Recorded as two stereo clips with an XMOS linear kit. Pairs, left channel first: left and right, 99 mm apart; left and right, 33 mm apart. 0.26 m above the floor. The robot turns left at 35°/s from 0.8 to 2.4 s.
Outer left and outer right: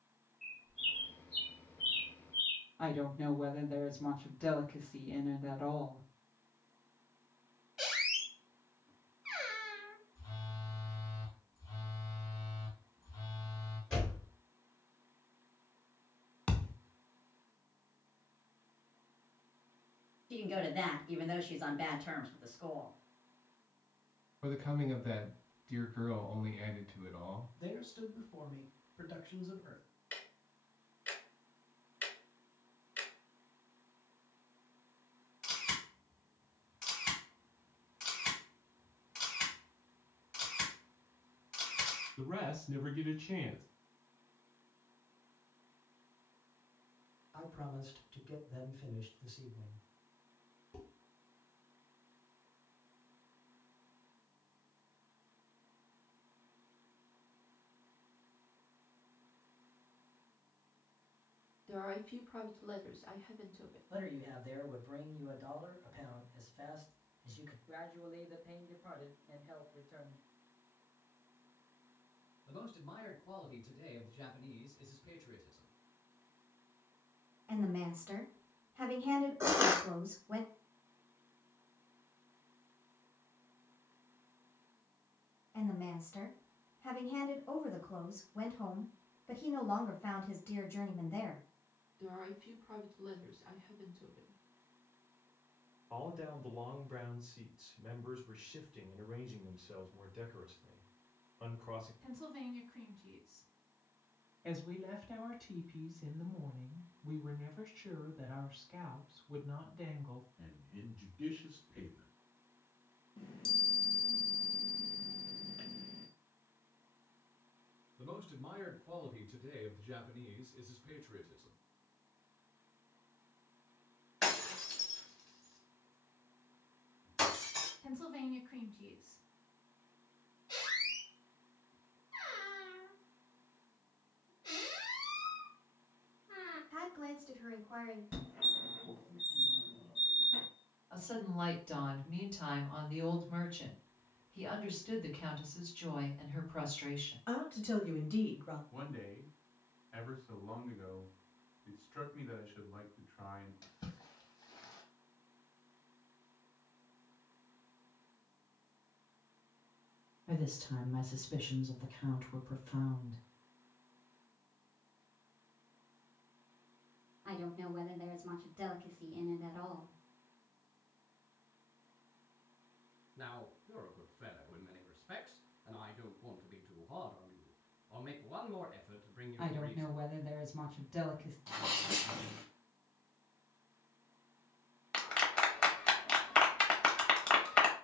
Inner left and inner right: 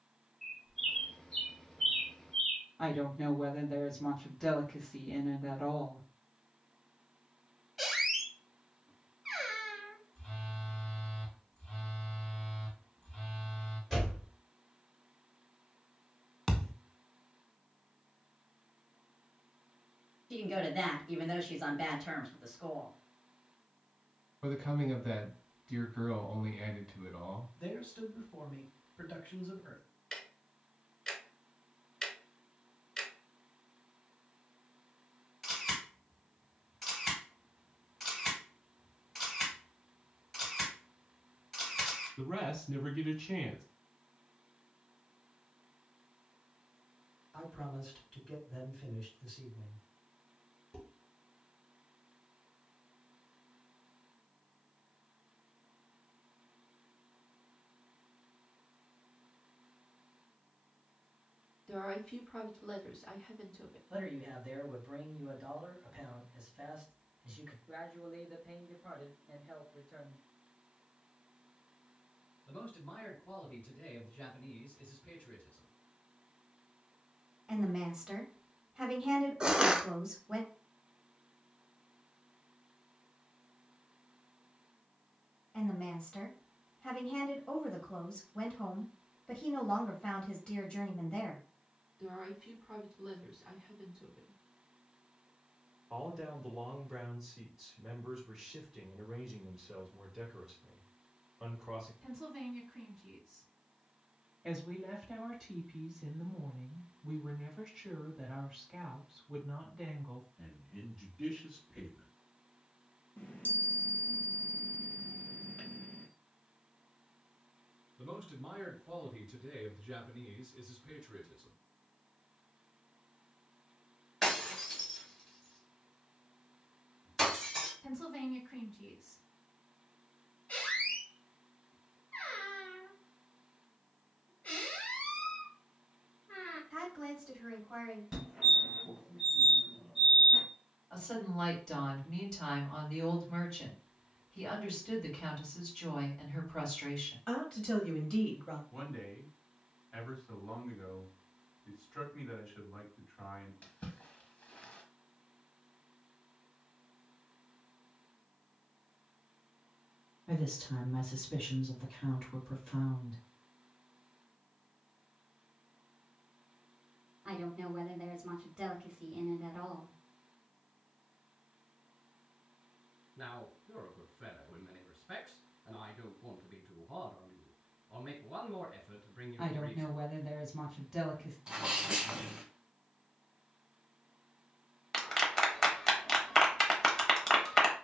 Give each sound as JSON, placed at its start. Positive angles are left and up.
{"t": 0.4, "sound": "a bird", "side_deg": 0, "distance_m": 1.4}
{"t": 2.8, "sound": "a woman speaking", "side_deg": 15, "distance_m": 1.0}
{"t": 7.8, "sound": "a squeak", "side_deg": -5, "distance_m": 0.6}
{"t": 10.2, "sound": "a phone buzzing", "side_deg": 35, "distance_m": 1.2}
{"t": 13.9, "sound": "a door slam", "side_deg": 5, "distance_m": 1.7}
{"t": 16.5, "sound": "a thud", "side_deg": 15, "distance_m": 0.5}
{"t": 20.3, "sound": "a woman speaking", "side_deg": -10, "distance_m": 1.2}
{"t": 24.4, "sound": "a man speaking", "side_deg": 5, "distance_m": 1.4}
{"t": 27.6, "sound": "a man speaking", "side_deg": 45, "distance_m": 1.3}
{"t": 30.1, "sound": "ticking", "side_deg": 20, "distance_m": 0.7}
{"t": 35.4, "sound": "a camera shutter", "side_deg": 10, "distance_m": 1.7}
{"t": 42.2, "sound": "a man speaking", "side_deg": -5, "distance_m": 2.0}
{"t": 47.3, "sound": "a man speaking", "side_deg": 5, "distance_m": 2.0}
{"t": 50.7, "sound": "dishes clattering", "side_deg": 15, "distance_m": 1.8}
{"t": 61.7, "sound": "a woman speaking", "side_deg": 15, "distance_m": 1.1}
{"t": 63.9, "sound": "a man speaking", "side_deg": -30, "distance_m": 1.6}
{"t": 67.7, "sound": "a man speaking", "side_deg": 0, "distance_m": 1.7}
{"t": 72.5, "sound": "a man speaking", "side_deg": 45, "distance_m": 1.4}
{"t": 77.5, "sound": "a woman speaking", "side_deg": -20, "distance_m": 0.9}
{"t": 79.4, "sound": "crushing", "side_deg": -25, "distance_m": 0.7}
{"t": 85.5, "sound": "a woman speaking", "side_deg": 25, "distance_m": 0.9}
{"t": 92.0, "sound": "a woman speaking", "side_deg": -10, "distance_m": 1.6}
{"t": 95.9, "sound": "a man speaking", "side_deg": -5, "distance_m": 1.6}
{"t": 102.0, "sound": "a woman speaking", "side_deg": 0, "distance_m": 2.0}
{"t": 104.4, "sound": "a woman speaking", "side_deg": 0, "distance_m": 1.1}
{"t": 110.4, "sound": "a man speaking", "side_deg": 0, "distance_m": 1.3}
{"t": 113.2, "sound": "a chime", "side_deg": 70, "distance_m": 0.7}
{"t": 118.0, "sound": "a man speaking", "side_deg": -20, "distance_m": 1.8}
{"t": 124.2, "sound": "breaking glass", "side_deg": 5, "distance_m": 1.8}
{"t": 127.8, "sound": "a woman speaking", "side_deg": -15, "distance_m": 1.4}
{"t": 130.5, "sound": "a squeak", "side_deg": 50, "distance_m": 0.9}
{"t": 136.7, "sound": "a woman speaking", "side_deg": -20, "distance_m": 1.9}
{"t": 138.1, "sound": "a fire alarm", "side_deg": -15, "distance_m": 1.9}
{"t": 140.9, "sound": "a woman speaking", "side_deg": 15, "distance_m": 1.7}
{"t": 147.3, "sound": "a woman speaking", "side_deg": 25, "distance_m": 1.2}
{"t": 148.7, "sound": "a man speaking", "side_deg": 10, "distance_m": 2.0}
{"t": 153.6, "sound": "a splash", "side_deg": 45, "distance_m": 0.7}
{"t": 160.3, "sound": "a woman speaking", "side_deg": 15, "distance_m": 1.9}
{"t": 167.2, "sound": "a woman speaking", "side_deg": -20, "distance_m": 0.9}
{"t": 173.2, "sound": "a man speaking", "side_deg": -15, "distance_m": 1.5}
{"t": 179.4, "sound": "a woman speaking", "side_deg": -5, "distance_m": 1.3}
{"t": 181.5, "sound": "a sneeze", "side_deg": -20, "distance_m": 1.1}
{"t": 184.9, "sound": "a clap", "side_deg": 10, "distance_m": 0.7}